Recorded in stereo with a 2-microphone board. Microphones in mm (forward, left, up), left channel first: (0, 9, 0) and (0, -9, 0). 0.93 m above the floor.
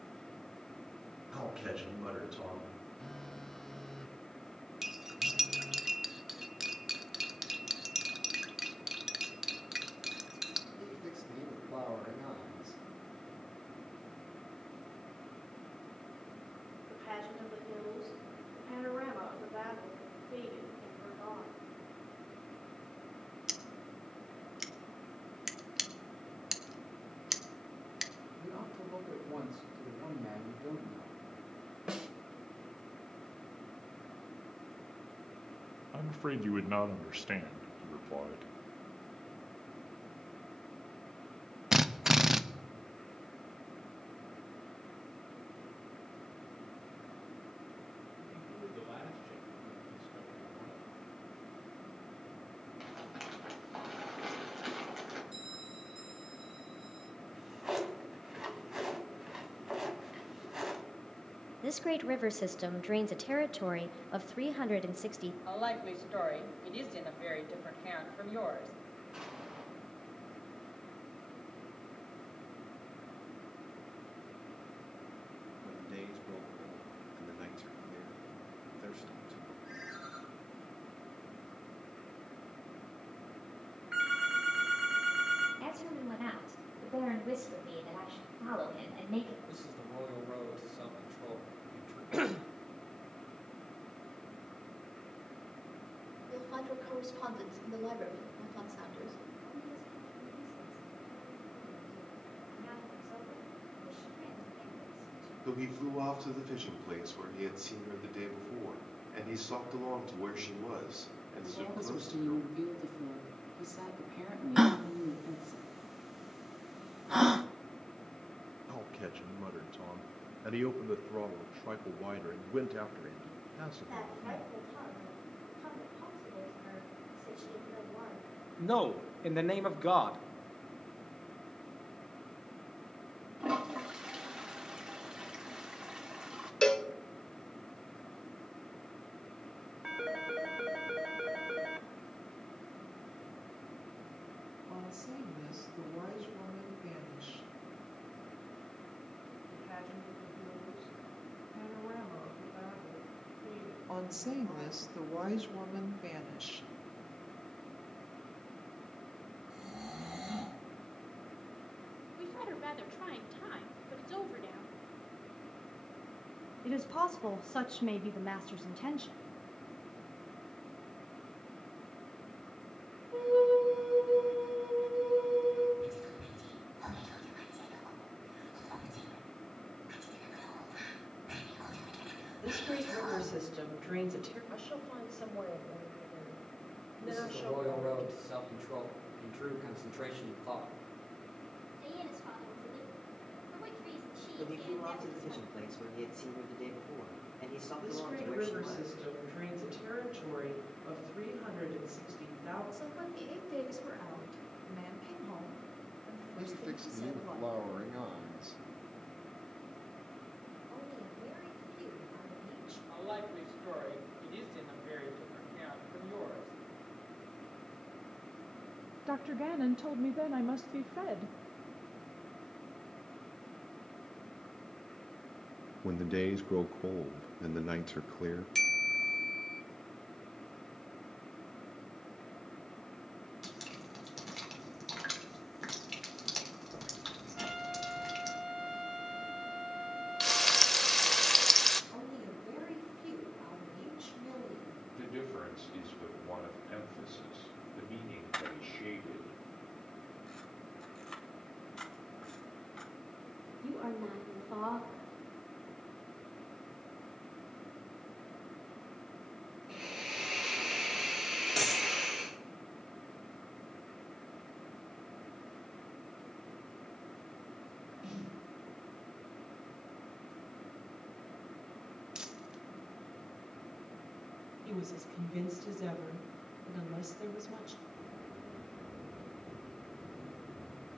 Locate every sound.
1.3 s a man speaking: 40° right (ahead or behind), 6.5 m
3.0 s a phone buzzing: 30° left (ahead or behind), 0.7 m
4.8 s cutlery clinking: 25° right (ahead or behind), 0.9 m
10.8 s a man speaking: 75° right (ahead or behind), 7 m
16.9 s a woman speaking: 15° right (ahead or behind), 5.5 m
23.5 s scissors: 25° right (ahead or behind), 1.0 m
28.4 s a man speaking: 70° right (ahead or behind), 4 m
31.9 s a snare drum: 65° right (ahead or behind), 1.7 m
35.9 s a man speaking: 30° right (ahead or behind), 0.8 m
41.7 s a drill: 35° right (ahead or behind), 0.7 m
48.2 s a man speaking: 40° right (ahead or behind), 3.5 m
52.8 s a rattle: 25° right (ahead or behind), 3.5 m
55.3 s a bell: 70° right (ahead or behind), 4.5 m
57.2 s a drawer: 35° right (ahead or behind), 2.5 m
61.6 s a woman speaking: 15° left (ahead or behind), 0.8 m
65.5 s a woman speaking: 60° left (ahead or behind), 2.5 m
69.1 s an explosion: 70° right (ahead or behind), 8 m
75.6 s a man speaking: 50° right (ahead or behind), 1.6 m
79.6 s a ringtone: 50° right (ahead or behind), 9.5 m
83.9 s a phone ringing: 60° right (ahead or behind), 5 m
85.6 s a woman speaking: 30° right (ahead or behind), 2 m
89.5 s a man speaking: 35° right (ahead or behind), 4 m
92.1 s a cough: 40° right (ahead or behind), 0.8 m
96.3 s a woman speaking: 20° right (ahead or behind), 4 m
99.4 s a woman speaking: 55° right (ahead or behind), 9 m
105.5 s a man speaking: 70° right (ahead or behind), 2.5 m
111.4 s a woman speaking: 25° right (ahead or behind), 7.5 m
114.6 s a gasp: 30° right (ahead or behind), 0.8 m
118.7 s a man speaking: 50° right (ahead or behind), 0.7 m
123.9 s a woman speaking: 80° right, 8 m
128.6 s a man speaking: 30° left (ahead or behind), 0.9 m
133.4 s a toilet flushing: 75° right (ahead or behind), 1.7 m
136.6 s a cowbell: 60° left (ahead or behind), 1.2 m
139.8 s a phone ringing: 40° right (ahead or behind), 1.0 m
144.7 s a woman speaking: 85° right, 9 m
149.5 s a woman speaking: 25° left (ahead or behind), 4 m
153.9 s a woman speaking: 25° right (ahead or behind), 1.5 m
159.5 s snoring: 65° right (ahead or behind), 4.5 m
162.2 s a woman speaking: 65° left (ahead or behind), 1.7 m
166.7 s a woman speaking: 60° left (ahead or behind), 0.8 m
173.1 s a flute: 70° right (ahead or behind), 3 m
175.8 s whispering: 40° right (ahead or behind), 3 m
182.4 s a woman speaking: 40° right (ahead or behind), 4.5 m
184.5 s a woman speaking: 35° left (ahead or behind), 4 m
187.1 s a man speaking: 30° right (ahead or behind), 4 m
191.8 s a woman speaking: 85° right, 9.5 m
194.4 s a man speaking: 60° left (ahead or behind), 2.5 m
197.8 s a woman speaking: 75° right (ahead or behind), 10 m
202.7 s a woman speaking: 5° left (ahead or behind), 4.5 m
206.4 s a man speaking: 75° right (ahead or behind), 1.3 m
210.7 s a woman speaking: 80° right, 3.5 m
212.9 s a woman speaking: 40° right (ahead or behind), 6.5 m
219.1 s a woman speaking: 55° right (ahead or behind), 0.6 m
225.8 s a man speaking: 40° left (ahead or behind), 0.5 m
228.6 s a bell: 15° left (ahead or behind), 1.9 m
233.4 s dripping: 5° right (ahead or behind), 2.5 m
237.3 s a trumpet: 70° right (ahead or behind), 2.5 m
240.2 s frying: 15° left (ahead or behind), 0.7 m
241.9 s a woman speaking: 55° right (ahead or behind), 7 m
244.9 s a man speaking: 40° left (ahead or behind), 2.5 m
248.3 s a camera shutter: 35° left (ahead or behind), 2 m
253.6 s a woman speaking: 30° right (ahead or behind), 2.5 m
259.7 s a hiss: 45° right (ahead or behind), 6.5 m
261.6 s a dropped coin: 5° right (ahead or behind), 4 m
268.0 s a snare drum: 65° right (ahead or behind), 8.5 m
272.1 s crumpling: 55° right (ahead or behind), 0.9 m
274.6 s a woman speaking: 25° right (ahead or behind), 4 m
277.9 s a sliding door: 75° right (ahead or behind), 8 m